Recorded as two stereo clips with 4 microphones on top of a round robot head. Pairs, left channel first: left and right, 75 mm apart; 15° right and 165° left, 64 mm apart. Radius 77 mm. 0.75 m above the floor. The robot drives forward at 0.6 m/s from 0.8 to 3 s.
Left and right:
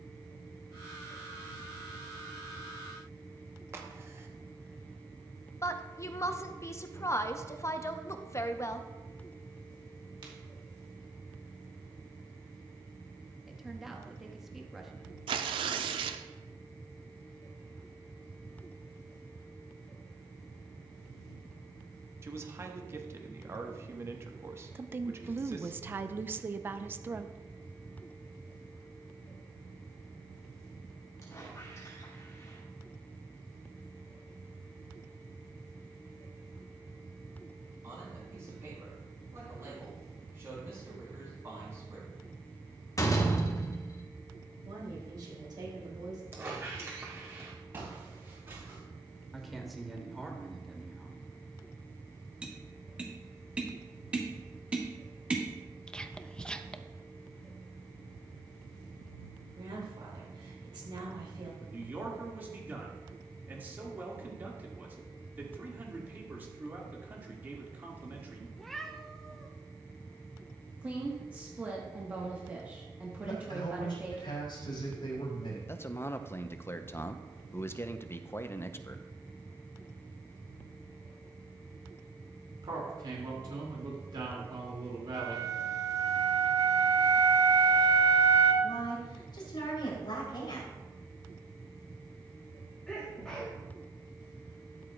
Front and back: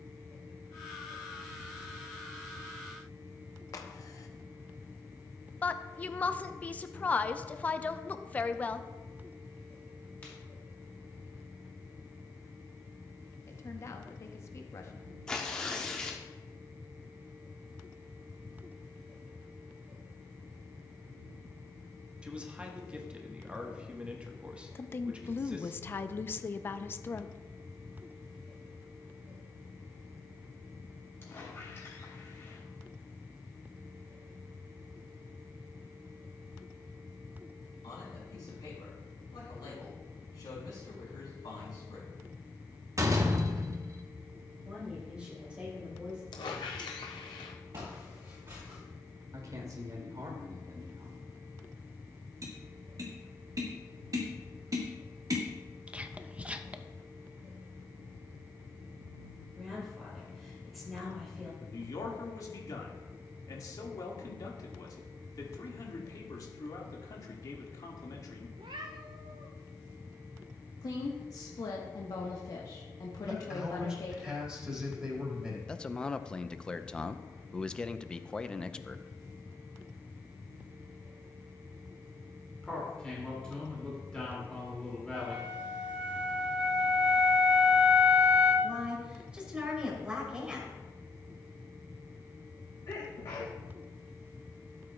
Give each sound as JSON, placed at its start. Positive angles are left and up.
{"t": 3.7, "sound": "a crack", "azimuth_deg": -35, "distance_m": 0.8}
{"t": 5.6, "sound": "a woman speaking", "azimuth_deg": 50, "distance_m": 0.7}
{"t": 10.2, "sound": "a crack", "azimuth_deg": -80, "distance_m": 2.5}
{"t": 13.5, "sound": "a woman speaking", "azimuth_deg": -5, "distance_m": 1.1}
{"t": 15.3, "sound": "tearing paper", "azimuth_deg": -95, "distance_m": 0.5}
{"t": 22.2, "sound": "a man speaking", "azimuth_deg": -125, "distance_m": 1.1}
{"t": 24.8, "sound": "a woman speaking", "azimuth_deg": -45, "distance_m": 0.6}
{"t": 31.2, "sound": "a squeak", "azimuth_deg": 35, "distance_m": 3.0}
{"t": 37.8, "sound": "a man speaking", "azimuth_deg": -30, "distance_m": 4.5}
{"t": 43.0, "sound": "a door slam", "azimuth_deg": 130, "distance_m": 1.1}
{"t": 44.6, "sound": "a woman speaking", "azimuth_deg": -120, "distance_m": 4.0}
{"t": 46.3, "sound": "a squeak", "azimuth_deg": -25, "distance_m": 1.1}
{"t": 47.7, "sound": "footsteps", "azimuth_deg": -145, "distance_m": 4.5}
{"t": 49.3, "sound": "a man speaking", "azimuth_deg": 180, "distance_m": 2.0}
{"t": 52.4, "sound": "tapping", "azimuth_deg": -165, "distance_m": 1.6}
{"t": 55.9, "sound": "whispering", "azimuth_deg": 145, "distance_m": 0.7}
{"t": 59.6, "sound": "a woman speaking", "azimuth_deg": -105, "distance_m": 4.0}
{"t": 61.6, "sound": "a man speaking", "azimuth_deg": -25, "distance_m": 1.7}
{"t": 68.6, "sound": "a cat meowing", "azimuth_deg": 175, "distance_m": 0.6}
{"t": 70.8, "sound": "a woman speaking", "azimuth_deg": -20, "distance_m": 1.2}
{"t": 73.2, "sound": "a man speaking", "azimuth_deg": 90, "distance_m": 4.0}
{"t": 75.7, "sound": "a man speaking", "azimuth_deg": 55, "distance_m": 0.6}
{"t": 82.6, "sound": "a man speaking", "azimuth_deg": -90, "distance_m": 2.0}
{"t": 85.1, "sound": "a flute", "azimuth_deg": -125, "distance_m": 0.7}
{"t": 88.6, "sound": "a woman speaking", "azimuth_deg": 95, "distance_m": 3.0}
{"t": 92.9, "sound": "a sneeze", "azimuth_deg": 10, "distance_m": 1.7}